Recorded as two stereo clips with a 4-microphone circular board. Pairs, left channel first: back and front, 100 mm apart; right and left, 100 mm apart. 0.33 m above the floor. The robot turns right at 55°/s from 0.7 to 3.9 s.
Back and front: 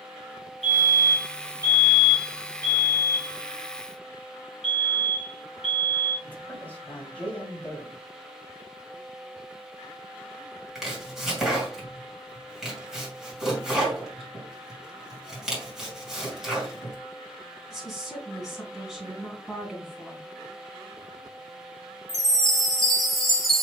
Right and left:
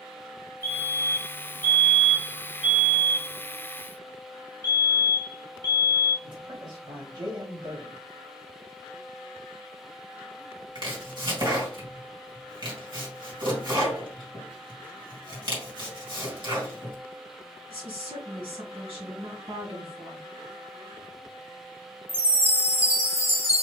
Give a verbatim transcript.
This was certainly something she did not bargain for.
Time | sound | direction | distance
0.6 | a fire alarm | 95° right | 2.5 m
6.2 | a man speaking | 110° left | 1.7 m
10.8 | chopping | 85° left | 2.5 m
17.7 | a woman speaking | 90° left | 2.5 m
22.1 | a chime | 95° left | 1.1 m